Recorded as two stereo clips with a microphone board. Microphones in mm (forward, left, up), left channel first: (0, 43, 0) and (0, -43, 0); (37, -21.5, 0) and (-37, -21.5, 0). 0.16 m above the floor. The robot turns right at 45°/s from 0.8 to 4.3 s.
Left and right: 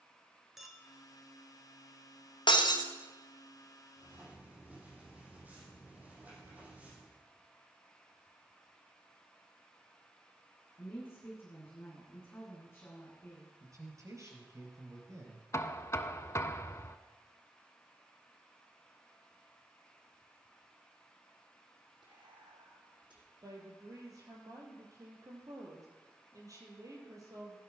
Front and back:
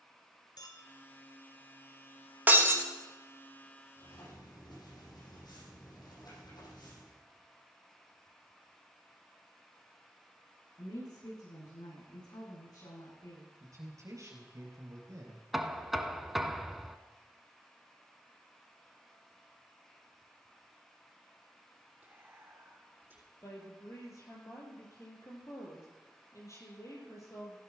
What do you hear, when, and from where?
0.6 s a clink: 5° right, 1.9 m; by 0.8 s straight ahead, 1.9 m
2.5 s breaking glass: 115° left, 3 m; by 2.9 s 130° left, 3 m
4.0 s writing: 35° right, 6.5 m; by 7.2 s 20° right, 6.5 m
10.8 s a woman speaking: 25° left, 9 m
13.6 s a man speaking: 140° right, 4 m
15.5 s knocking: 95° left, 0.8 m
22.0 s whispering: 110° right, 5.5 m
23.4 s a woman speaking: 45° right, 4.5 m